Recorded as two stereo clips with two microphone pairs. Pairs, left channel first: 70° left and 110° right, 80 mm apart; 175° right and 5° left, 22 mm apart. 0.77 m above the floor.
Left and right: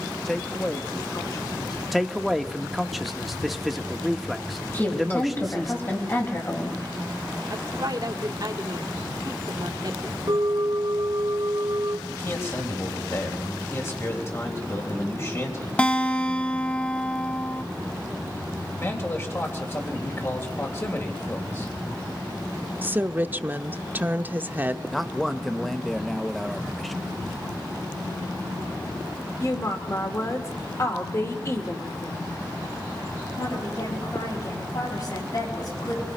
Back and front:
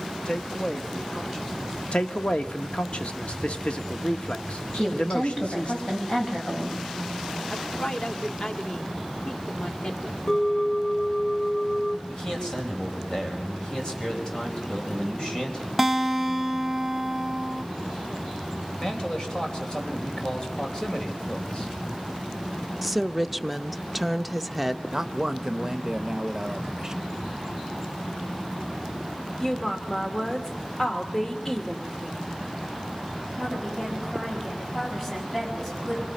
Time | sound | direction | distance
0.2 | a man speaking | 155° left | 0.9 m
1.9 | a man speaking | 160° left | 1.2 m
4.7 | a woman speaking | 135° left | 5.5 m
7.5 | a woman speaking | 140° right | 1.7 m
10.3 | a bell | 110° right | 1.4 m
12.1 | a man speaking | 125° left | 4 m
15.8 | a guitar | 90° left | 0.6 m
18.8 | a man speaking | 130° left | 3.5 m
22.8 | a woman speaking | 90° right | 0.6 m
24.9 | a man speaking | 10° right | 0.7 m
29.4 | a woman speaking | 120° left | 2 m
33.4 | a woman speaking | 105° left | 5.5 m